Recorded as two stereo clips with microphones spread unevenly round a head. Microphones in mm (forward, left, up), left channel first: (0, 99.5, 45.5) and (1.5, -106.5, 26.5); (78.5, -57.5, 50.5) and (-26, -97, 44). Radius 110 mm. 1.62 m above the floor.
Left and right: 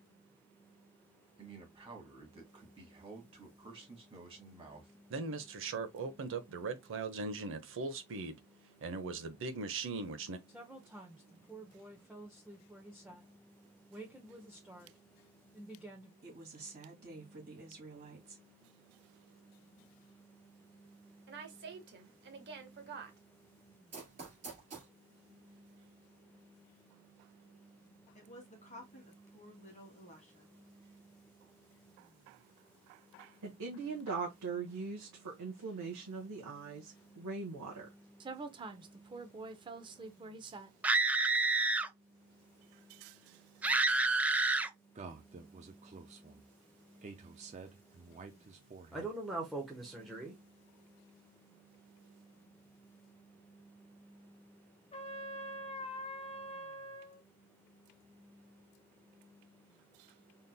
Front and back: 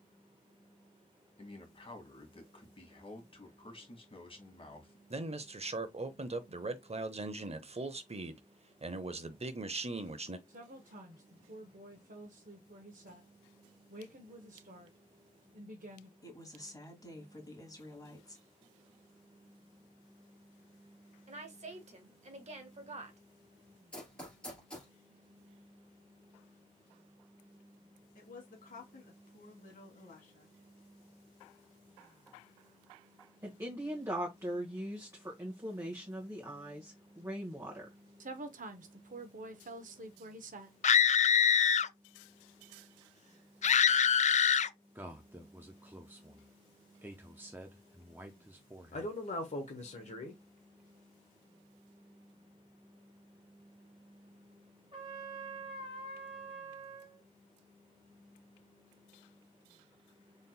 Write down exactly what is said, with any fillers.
I mean a powder that could be held to a person's nose and mouth. Then Mister Sharp opened up the Red Cloud's engine at full speed, and it was the big machine which... Several times the poor boy fell asleep where he sat, wakened with a start, and began to... It was a sad day for the Israelites. And I saved him, and again forgot. It was the coffin of poor little Elisha. An Indian doctor used for inflammation of the eyes rainwater. Several times the poor boy fell asleep where he sat. God, that was a close one, Ato said and wiped his forehead. I don't allow folk in the surgery.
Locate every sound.
1.4 s a man speaking: 20° right, 2 m
5.1 s a man speaking: 125° right, 0.9 m
10.5 s a woman speaking: 175° right, 0.8 m
16.2 s a woman speaking: 40° right, 2.5 m
21.3 s a woman speaking: 135° right, 1.3 m
23.9 s running footsteps: 45° right, 1.8 m
28.1 s a woman speaking: 30° left, 1.7 m
33.4 s a woman speaking: 90° right, 1.5 m
38.2 s a woman speaking: 160° right, 0.7 m
40.8 s a scream: 5° right, 0.5 m
45.0 s a man speaking: 100° right, 0.5 m
48.9 s a man speaking: straight ahead, 1.1 m
54.9 s a trumpet: 135° left, 0.5 m